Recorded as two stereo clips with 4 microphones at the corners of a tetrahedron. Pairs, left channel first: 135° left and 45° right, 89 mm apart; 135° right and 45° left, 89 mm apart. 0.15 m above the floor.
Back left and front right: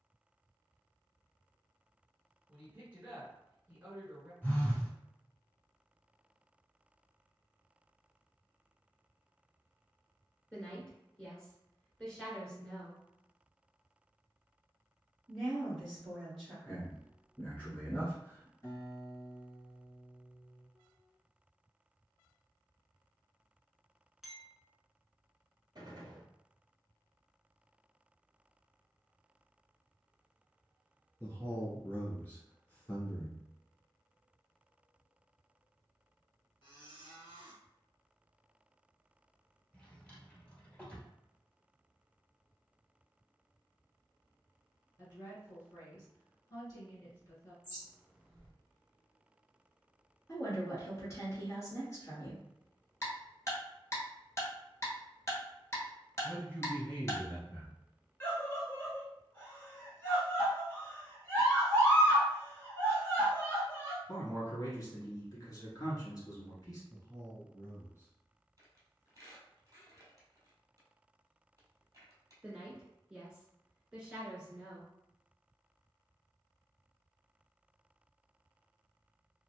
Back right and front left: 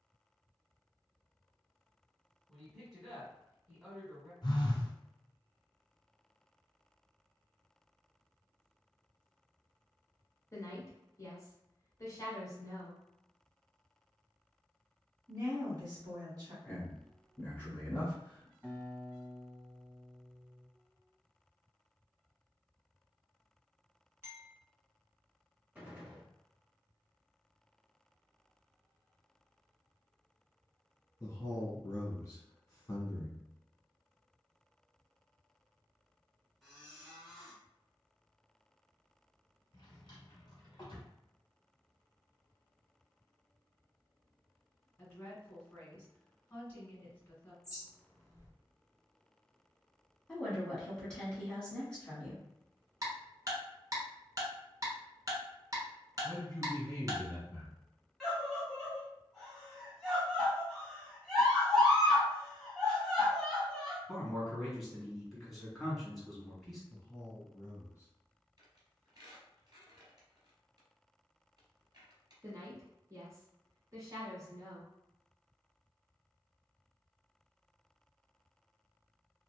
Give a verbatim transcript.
When he picked it up, he uttered a reprimand. The night, yes. The shadows, no. Now the spoiled child. And naturally enough, the hall rose, thundering. A dreadful phrase, haunting in its pathos. I wonder what he'll pretend he has next from you. How did you behave to that man? Far more courageous than Eve because her conscience was more peaceful. The hall rose. The night, yes. The shadows, no.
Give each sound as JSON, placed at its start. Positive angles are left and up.
{"t": 2.5, "sound": "a woman speaking", "azimuth_deg": -30, "distance_m": 1.3}
{"t": 4.4, "sound": "a phone buzzing", "azimuth_deg": -160, "distance_m": 1.3}
{"t": 10.5, "sound": "a woman speaking", "azimuth_deg": -150, "distance_m": 1.4}
{"t": 15.3, "sound": "a woman speaking", "azimuth_deg": 50, "distance_m": 1.5}
{"t": 16.6, "sound": "a man speaking", "azimuth_deg": 180, "distance_m": 1.6}
{"t": 18.6, "sound": "a guitar", "azimuth_deg": 105, "distance_m": 1.3}
{"t": 24.2, "sound": "a clink", "azimuth_deg": 40, "distance_m": 1.0}
{"t": 25.8, "sound": "a gunshot", "azimuth_deg": -25, "distance_m": 1.0}
{"t": 31.2, "sound": "a man speaking", "azimuth_deg": -170, "distance_m": 1.4}
{"t": 36.6, "sound": "a squeak", "azimuth_deg": 140, "distance_m": 1.3}
{"t": 39.7, "sound": "a drawer", "azimuth_deg": -145, "distance_m": 1.3}
{"t": 45.0, "sound": "a woman speaking", "azimuth_deg": 165, "distance_m": 1.9}
{"t": 47.6, "sound": "a bird", "azimuth_deg": -115, "distance_m": 1.3}
{"t": 50.3, "sound": "a woman speaking", "azimuth_deg": 150, "distance_m": 1.3}
{"t": 53.0, "sound": "ticking", "azimuth_deg": 85, "distance_m": 1.0}
{"t": 56.2, "sound": "a man speaking", "azimuth_deg": -165, "distance_m": 1.8}
{"t": 58.2, "sound": "a scream", "azimuth_deg": 140, "distance_m": 1.0}
{"t": 64.1, "sound": "a man speaking", "azimuth_deg": 135, "distance_m": 1.6}
{"t": 66.9, "sound": "a man speaking", "azimuth_deg": 175, "distance_m": 1.7}
{"t": 68.6, "sound": "a squeak", "azimuth_deg": 5, "distance_m": 1.3}
{"t": 72.4, "sound": "a woman speaking", "azimuth_deg": 30, "distance_m": 1.5}